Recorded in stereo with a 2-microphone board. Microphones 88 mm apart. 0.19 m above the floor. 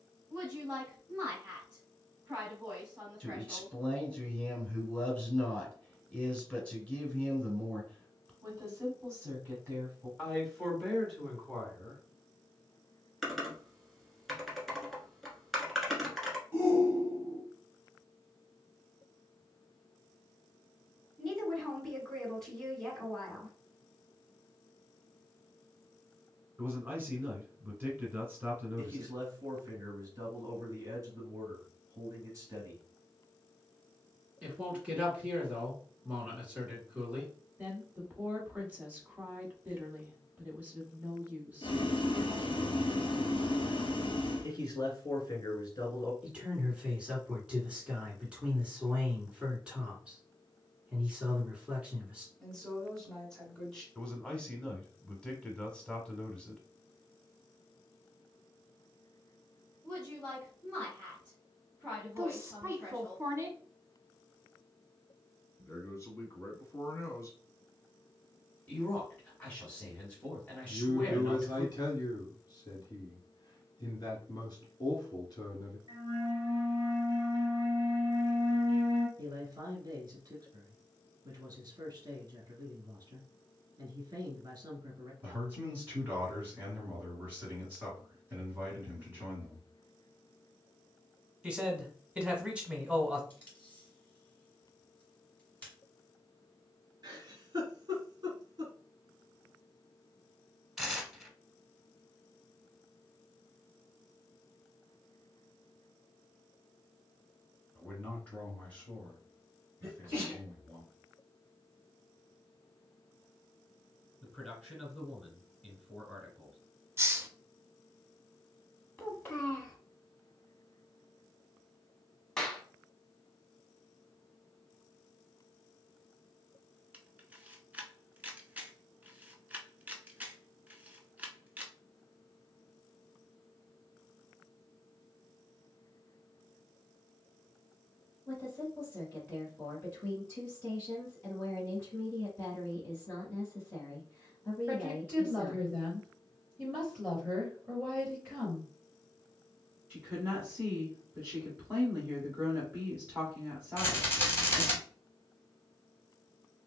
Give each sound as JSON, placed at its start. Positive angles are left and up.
{"t": 0.3, "sound": "a woman speaking", "side_deg": -15, "distance_m": 1.6}
{"t": 3.2, "sound": "a man speaking", "side_deg": 15, "distance_m": 1.3}
{"t": 8.4, "sound": "a woman speaking", "side_deg": -25, "distance_m": 1.7}
{"t": 10.2, "sound": "a man speaking", "side_deg": 5, "distance_m": 1.7}
{"t": 13.2, "sound": "typing on a keyboard", "side_deg": 0, "distance_m": 1.2}
{"t": 16.5, "sound": "a shout", "side_deg": -20, "distance_m": 1.5}
{"t": 21.2, "sound": "a woman speaking", "side_deg": 5, "distance_m": 1.6}
{"t": 26.6, "sound": "a man speaking", "side_deg": -15, "distance_m": 1.2}
{"t": 28.8, "sound": "a man speaking", "side_deg": -35, "distance_m": 1.8}
{"t": 34.4, "sound": "a man speaking", "side_deg": -15, "distance_m": 1.9}
{"t": 37.6, "sound": "a woman speaking", "side_deg": -20, "distance_m": 1.2}
{"t": 41.6, "sound": "boiling", "side_deg": 70, "distance_m": 0.7}
{"t": 44.4, "sound": "a man speaking", "side_deg": 45, "distance_m": 1.8}
{"t": 46.2, "sound": "a man speaking", "side_deg": -10, "distance_m": 2.5}
{"t": 52.4, "sound": "a woman speaking", "side_deg": 10, "distance_m": 1.4}
{"t": 54.0, "sound": "a man speaking", "side_deg": 10, "distance_m": 1.0}
{"t": 59.8, "sound": "a woman speaking", "side_deg": 15, "distance_m": 1.4}
{"t": 62.2, "sound": "a woman speaking", "side_deg": -30, "distance_m": 1.1}
{"t": 65.6, "sound": "a man speaking", "side_deg": 35, "distance_m": 1.1}
{"t": 68.7, "sound": "a man speaking", "side_deg": 15, "distance_m": 1.2}
{"t": 70.7, "sound": "a man speaking", "side_deg": 45, "distance_m": 1.7}
{"t": 75.9, "sound": "a flute", "side_deg": -45, "distance_m": 1.7}
{"t": 79.2, "sound": "a man speaking", "side_deg": -45, "distance_m": 1.8}
{"t": 85.2, "sound": "a man speaking", "side_deg": -25, "distance_m": 2.5}
{"t": 91.4, "sound": "a man speaking", "side_deg": -10, "distance_m": 1.0}
{"t": 93.3, "sound": "tape being pulled", "side_deg": 15, "distance_m": 2.0}
{"t": 97.0, "sound": "a giggle", "side_deg": -45, "distance_m": 2.0}
{"t": 100.8, "sound": "tearing paper", "side_deg": -5, "distance_m": 0.8}
{"t": 107.8, "sound": "a man speaking", "side_deg": 15, "distance_m": 2.0}
{"t": 109.8, "sound": "a sneeze", "side_deg": -30, "distance_m": 1.6}
{"t": 114.2, "sound": "a man speaking", "side_deg": 5, "distance_m": 1.5}
{"t": 117.0, "sound": "a hiss", "side_deg": -30, "distance_m": 0.6}
{"t": 119.0, "sound": "a child speaking", "side_deg": 15, "distance_m": 0.6}
{"t": 122.4, "sound": "a clap", "side_deg": 10, "distance_m": 0.8}
{"t": 126.9, "sound": "a camera shutter", "side_deg": -20, "distance_m": 0.7}
{"t": 138.3, "sound": "a woman speaking", "side_deg": 25, "distance_m": 1.5}
{"t": 144.7, "sound": "a woman speaking", "side_deg": -20, "distance_m": 2.5}
{"t": 149.9, "sound": "a woman speaking", "side_deg": -20, "distance_m": 1.4}
{"t": 153.8, "sound": "a rattle", "side_deg": 25, "distance_m": 1.8}